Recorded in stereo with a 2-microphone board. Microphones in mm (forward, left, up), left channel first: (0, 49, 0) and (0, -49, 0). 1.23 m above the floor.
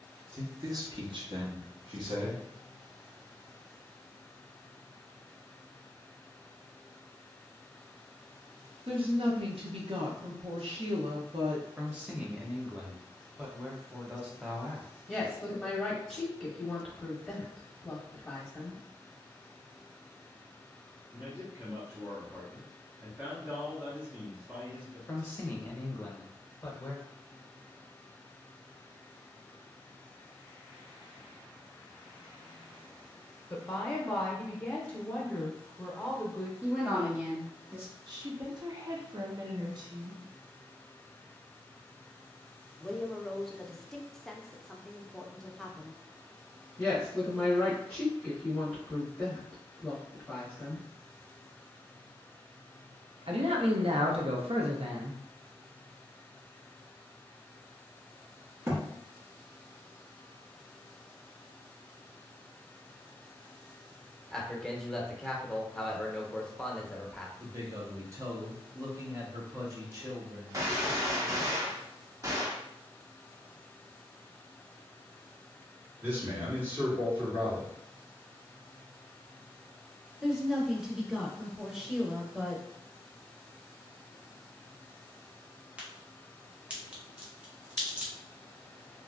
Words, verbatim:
"Take this peach, then," she said. "There's nothing to be got from poor Sheila but from singing in England. But wherefore dost thou ask?" "Yes, look at my right cheek if you want to prove that," Fluff advised them. Men did come up to our apartment, and found Donald on his knees by his bed. "From singing in England. But where?" But by and by he began to wonder where all the good... He went on again. She bent her head for a minute or two. William arose with a distinct sense that something important had happened. "Yes, look at my right cheek if you want to prove that," Fluff advised them. "I do not mean now to go further than..." After Genji left the capital, however, no correspondence ever passed. The big ugly toad, looking at her pudgy children. "This man is Sir Walter Raleigh." "There's nothing to be got from poor Sheila, but..."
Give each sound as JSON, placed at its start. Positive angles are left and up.
{"t": 0.3, "sound": "a man speaking", "side_deg": -25, "distance_m": 0.8}
{"t": 8.9, "sound": "a woman speaking", "side_deg": -65, "distance_m": 0.7}
{"t": 11.8, "sound": "a man speaking", "side_deg": -15, "distance_m": 0.8}
{"t": 15.1, "sound": "a woman speaking", "side_deg": 10, "distance_m": 0.9}
{"t": 21.1, "sound": "a man speaking", "side_deg": -20, "distance_m": 0.8}
{"t": 25.1, "sound": "a man speaking", "side_deg": 20, "distance_m": 0.8}
{"t": 33.5, "sound": "a woman speaking", "side_deg": 15, "distance_m": 0.7}
{"t": 36.6, "sound": "a woman speaking", "side_deg": -15, "distance_m": 0.7}
{"t": 38.1, "sound": "a woman speaking", "side_deg": -45, "distance_m": 0.7}
{"t": 42.8, "sound": "a woman speaking", "side_deg": 5, "distance_m": 0.5}
{"t": 46.8, "sound": "a woman speaking", "side_deg": 10, "distance_m": 1.1}
{"t": 53.3, "sound": "a man speaking", "side_deg": -75, "distance_m": 0.6}
{"t": 58.7, "sound": "a thud", "side_deg": -30, "distance_m": 0.7}
{"t": 64.3, "sound": "a man speaking", "side_deg": 5, "distance_m": 0.7}
{"t": 67.4, "sound": "a man speaking", "side_deg": -35, "distance_m": 0.9}
{"t": 70.5, "sound": "a gunshot", "side_deg": -35, "distance_m": 0.6}
{"t": 76.0, "sound": "a man speaking", "side_deg": -25, "distance_m": 1.8}
{"t": 80.2, "sound": "a woman speaking", "side_deg": -5, "distance_m": 0.7}
{"t": 85.8, "sound": "a crack", "side_deg": -10, "distance_m": 0.9}